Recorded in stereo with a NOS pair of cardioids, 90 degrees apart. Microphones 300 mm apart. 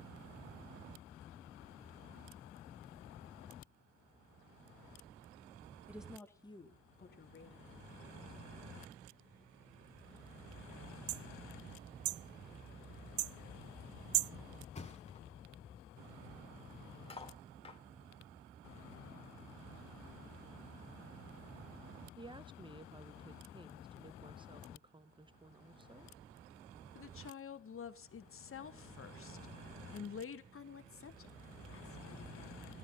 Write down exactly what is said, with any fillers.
It is not you, but your ring. He asked me if I would take pains to make myself an accomplished one also. The child loves itself first, and later... On what subject?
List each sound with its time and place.
5.9 s a woman speaking: 5° right, 2.5 m; by 7.8 s 40° left, 4 m
11.1 s hammering: 65° right, 0.6 m
14.8 s a thud: 20° left, 3 m
17.1 s cutlery clinking: 20° left, 2.5 m
22.2 s a woman speaking: 15° right, 0.9 m
26.9 s a woman speaking: 45° left, 1.8 m
30.5 s a woman speaking: 45° left, 2.5 m